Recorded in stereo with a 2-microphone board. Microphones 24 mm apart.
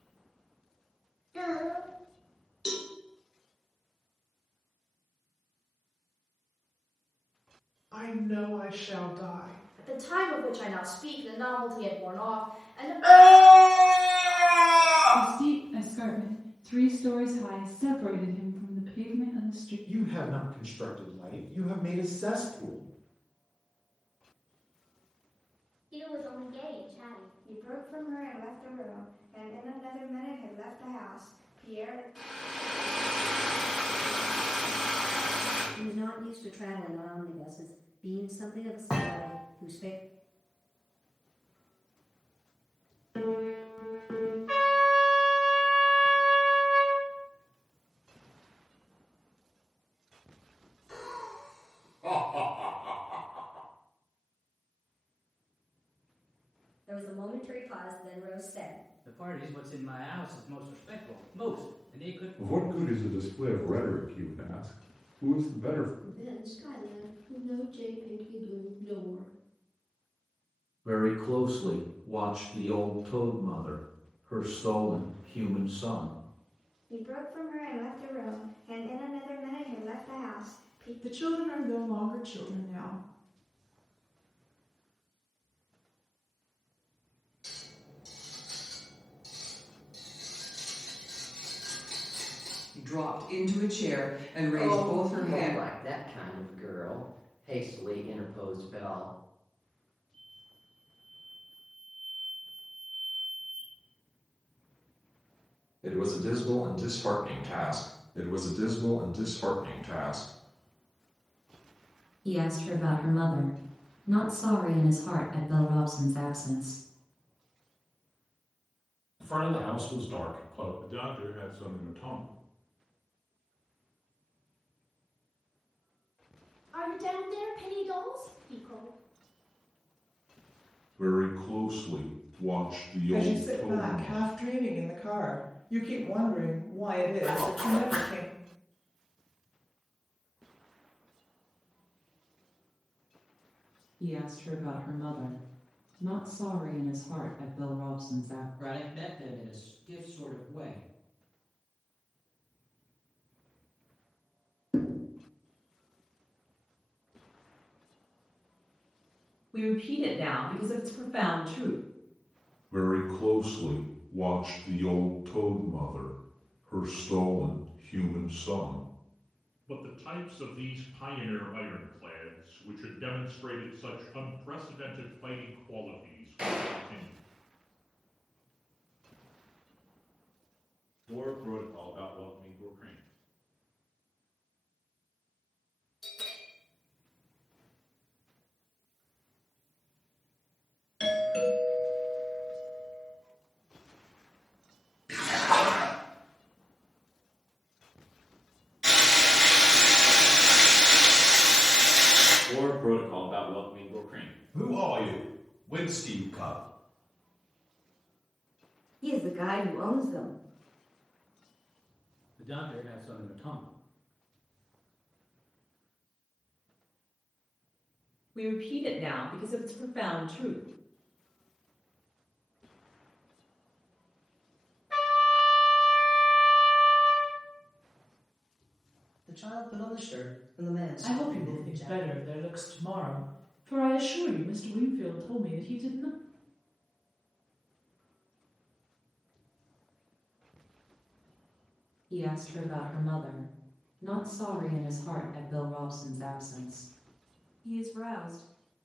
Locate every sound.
1.3 s a child speaking: 20° left (ahead or behind), 0.7 m
2.6 s a cowbell: 20° right (ahead or behind), 0.7 m
7.9 s a woman speaking: 30° left (ahead or behind), 1.3 m
9.8 s a woman speaking: 10° right (ahead or behind), 1.1 m
13.0 s a scream: 30° right (ahead or behind), 1.2 m
15.1 s a woman speaking: 30° right (ahead or behind), 1.7 m
19.9 s a man speaking: 40° right (ahead or behind), 1.6 m
25.9 s a woman speaking: 30° right (ahead or behind), 1.9 m
27.4 s a woman speaking: 5° right (ahead or behind), 1.5 m
32.1 s a hair dryer: 5° left (ahead or behind), 1.3 m
35.8 s a woman speaking: 15° right (ahead or behind), 1.4 m
38.9 s a thud: 45° right (ahead or behind), 0.9 m
43.1 s a piano: 5° right (ahead or behind), 0.6 m
44.5 s a trumpet: 35° right (ahead or behind), 1.8 m
50.9 s laughter: 20° right (ahead or behind), 1.7 m
56.9 s a woman speaking: centre (ahead or behind), 1.4 m
59.0 s a man speaking: 35° right (ahead or behind), 1.2 m
62.4 s a man speaking: 15° right (ahead or behind), 1.5 m
66.0 s a woman speaking: 20° right (ahead or behind), 1.9 m
70.8 s a man speaking: 25° right (ahead or behind), 1.4 m
76.9 s a woman speaking: 25° left (ahead or behind), 1.1 m
81.0 s a woman speaking: 10° right (ahead or behind), 1.4 m
87.4 s a clink: 25° right (ahead or behind), 1.8 m
92.7 s a woman speaking: 25° left (ahead or behind), 1.7 m
94.5 s a woman speaking: 30° right (ahead or behind), 2.0 m
100.1 s an explosion: 20° left (ahead or behind), 0.6 m
105.8 s a man speaking: 30° right (ahead or behind), 1.9 m
108.2 s a man speaking: 20° left (ahead or behind), 1.0 m
112.2 s a woman speaking: centre (ahead or behind), 1.4 m
119.2 s a man speaking: centre (ahead or behind), 1.9 m
120.8 s a man speaking: 25° left (ahead or behind), 1.1 m
126.7 s a woman speaking: 10° left (ahead or behind), 1.2 m
131.0 s a man speaking: 30° right (ahead or behind), 1.4 m
133.1 s a woman speaking: 20° left (ahead or behind), 1.2 m
137.2 s a zipper: 5° right (ahead or behind), 1.1 m
144.0 s a woman speaking: 45° right (ahead or behind), 1.7 m
148.6 s a man speaking: 25° left (ahead or behind), 1.6 m
154.7 s a thud: 10° right (ahead or behind), 0.5 m
159.5 s a woman speaking: 15° right (ahead or behind), 1.1 m
162.7 s a man speaking: 15° left (ahead or behind), 1.3 m
169.7 s a man speaking: 15° right (ahead or behind), 1.1 m
176.4 s a gunshot: 50° right (ahead or behind), 0.6 m
181.1 s a man speaking: 25° left (ahead or behind), 1.7 m
186.0 s a bell: 5° left (ahead or behind), 0.7 m
191.0 s a doorbell: 25° left (ahead or behind), 1.8 m
195.1 s a splash: 20° right (ahead or behind), 1.0 m
198.8 s frying: 40° right (ahead or behind), 0.9 m
202.5 s a man speaking: 45° right (ahead or behind), 1.5 m
204.5 s a man speaking: 40° right (ahead or behind), 1.9 m
209.0 s a woman speaking: 25° right (ahead or behind), 1.1 m
212.4 s a man speaking: 15° left (ahead or behind), 1.2 m
218.3 s a woman speaking: 10° left (ahead or behind), 1.2 m
224.9 s a trumpet: 15° right (ahead or behind), 0.8 m
229.3 s a man speaking: 55° right (ahead or behind), 2.0 m
231.0 s a woman speaking: 25° right (ahead or behind), 1.7 m
242.1 s a woman speaking: 30° left (ahead or behind), 1.6 m
247.6 s a woman speaking: 10° right (ahead or behind), 1.1 m